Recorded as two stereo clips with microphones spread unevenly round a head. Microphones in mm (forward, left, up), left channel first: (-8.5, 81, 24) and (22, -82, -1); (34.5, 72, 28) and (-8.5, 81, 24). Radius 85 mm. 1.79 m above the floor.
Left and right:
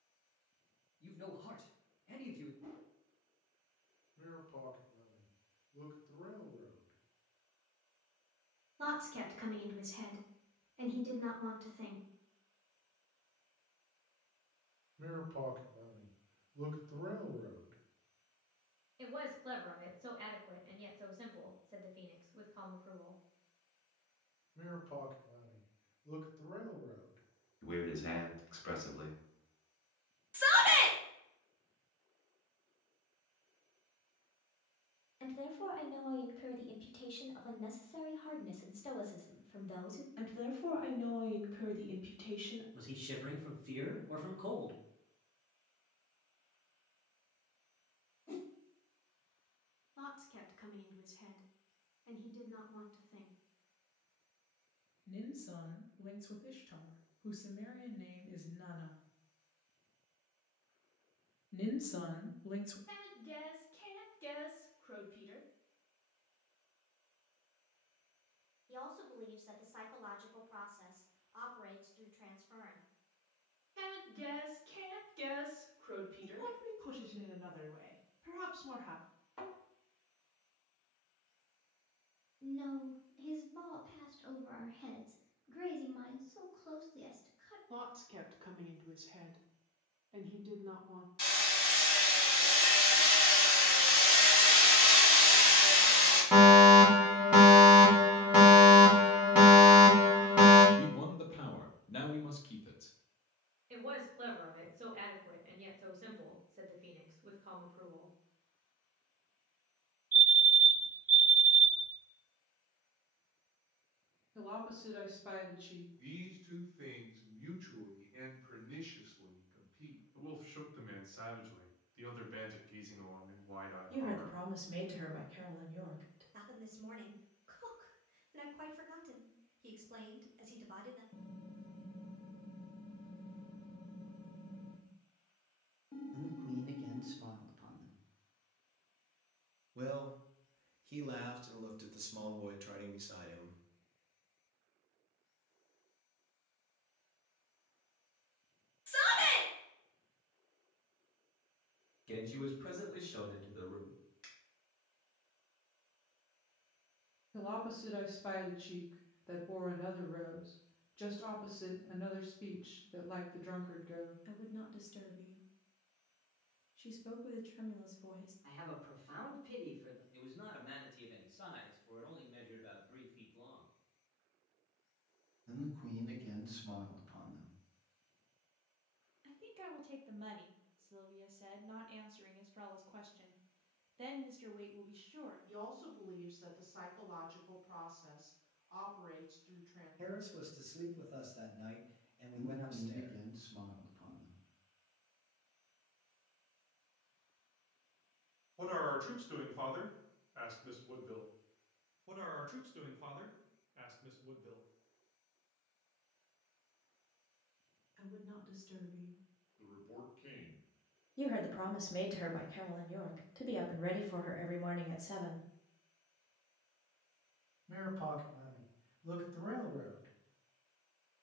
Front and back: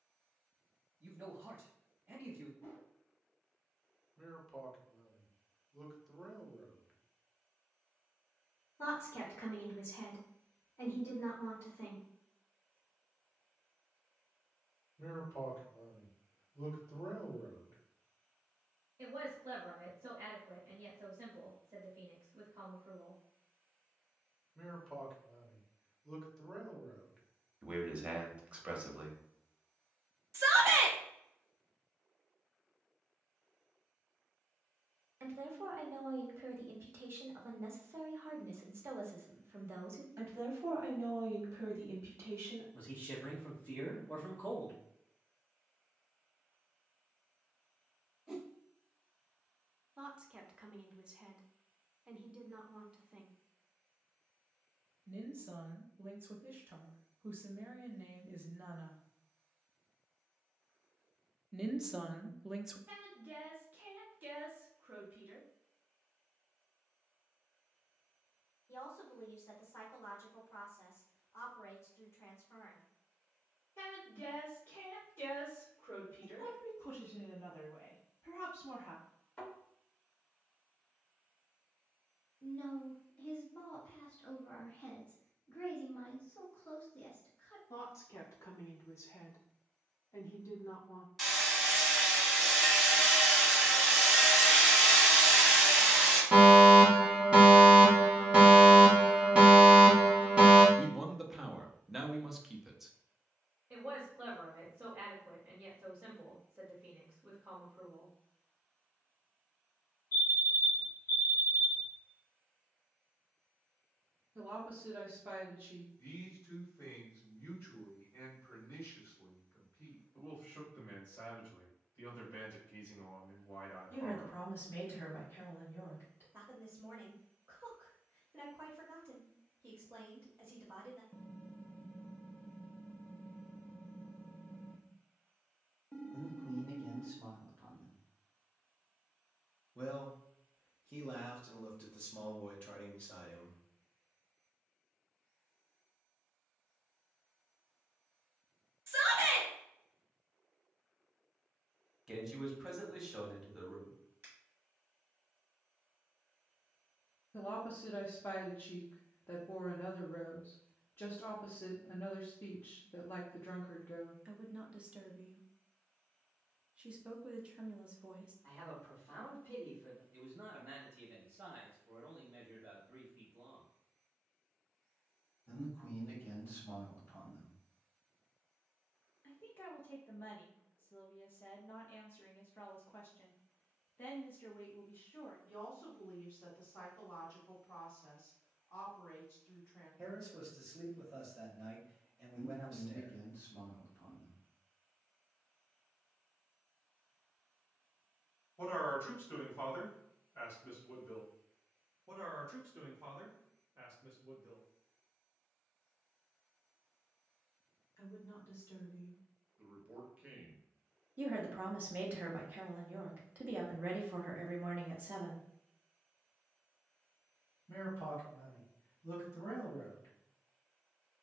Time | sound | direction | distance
1.0 | a man speaking | 125° left | 0.8 m
2.6 | a whoosh | 5° right | 1.2 m
4.2 | a man speaking | 75° left | 0.9 m
8.8 | a woman speaking | 25° right | 1.2 m
15.0 | a man speaking | 65° right | 1.1 m
19.0 | a woman speaking | 150° right | 0.6 m
24.6 | a man speaking | 60° left | 1.0 m
27.6 | a man speaking | 105° left | 0.8 m
30.3 | a shout | 165° right | 0.5 m
35.2 | a woman speaking | 145° left | 0.7 m
40.2 | a woman speaking | 155° left | 0.8 m
42.7 | a man speaking | 55° right | 0.8 m
48.3 | a whoosh | 100° left | 0.5 m
50.0 | a woman speaking | 100° left | 0.7 m
55.1 | a woman speaking | 125° left | 0.7 m
61.5 | a woman speaking | 85° left | 0.6 m
62.9 | a woman speaking | 150° left | 0.6 m
68.7 | a woman speaking | straight ahead | 1.0 m
73.8 | a woman speaking | 60° right | 1.1 m
76.2 | a woman speaking | 5° right | 1.6 m
79.4 | a thud | 15° left | 1.4 m
82.4 | a woman speaking | 20° left | 0.7 m
87.7 | a woman speaking | 20° right | 0.5 m
91.2 | hammering | 70° left | 1.5 m
96.3 | a fire alarm | 150° right | 0.7 m
100.8 | a man speaking | 80° left | 0.5 m
103.7 | a woman speaking | 125° right | 0.7 m
110.1 | a fire alarm | 5° right | 1.5 m
114.3 | a woman speaking | 170° right | 0.8 m
116.0 | a man speaking | 70° right | 1.3 m
120.1 | a man speaking | 80° right | 0.9 m
123.9 | a woman speaking | 25° right | 1.5 m
126.3 | a woman speaking | 120° right | 0.7 m
131.1 | typing on a keyboard | 50° left | 0.5 m
136.1 | a man speaking | 130° right | 0.6 m
139.8 | a man speaking | 70° right | 0.5 m
148.9 | a shout | 175° left | 1.1 m
152.1 | a man speaking | 85° left | 1.3 m
154.2 | a finger snap | straight behind | 1.3 m
157.3 | a woman speaking | 20° left | 0.6 m
164.2 | a woman speaking | 105° left | 0.5 m
168.4 | a man speaking | 70° right | 0.9 m
170.1 | a man speaking | 135° left | 0.9 m
175.5 | a man speaking | 55° right | 1.4 m
179.2 | a woman speaking | 25° right | 0.5 m
185.5 | a woman speaking | 45° right | 1.4 m
190.0 | a man speaking | 85° right | 0.7 m
192.3 | a man speaking | 20° right | 0.7 m
198.6 | a man speaking | 5° right | 1.4 m
202.1 | a man speaking | 130° right | 0.6 m
208.0 | a woman speaking | straight ahead | 1.3 m
209.6 | a man speaking | 115° left | 0.8 m
211.2 | a woman speaking | 145° left | 0.6 m
217.7 | a man speaking | 5° right | 1.6 m